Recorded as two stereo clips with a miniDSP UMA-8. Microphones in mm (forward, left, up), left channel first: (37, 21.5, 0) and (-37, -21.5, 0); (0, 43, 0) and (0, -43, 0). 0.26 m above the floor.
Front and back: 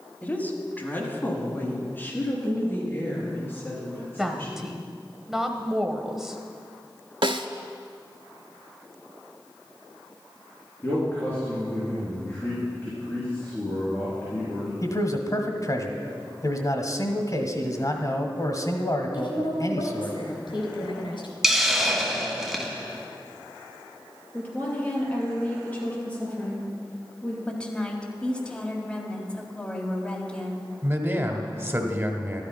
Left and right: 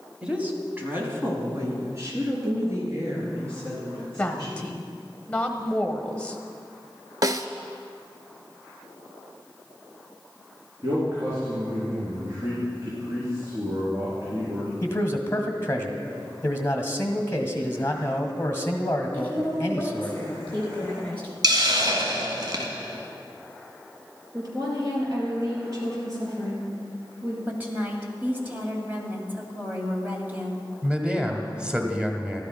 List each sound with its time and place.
0.2 s a woman speaking: 25° right, 1.5 m; by 4.7 s 35° right, 7.5 m
4.2 s a woman speaking: 135° left, 1.0 m
7.2 s a snare drum: 135° right, 0.5 m
10.8 s a man speaking: 35° right, 4.5 m
14.8 s a man speaking: 40° left, 1.4 m
19.1 s a woman speaking: 20° left, 3.5 m
21.4 s a hiss: 65° right, 1.4 m
24.3 s a woman speaking: 40° right, 4.5 m
27.5 s a woman speaking: 40° right, 1.8 m
30.8 s a man speaking: 155° right, 1.3 m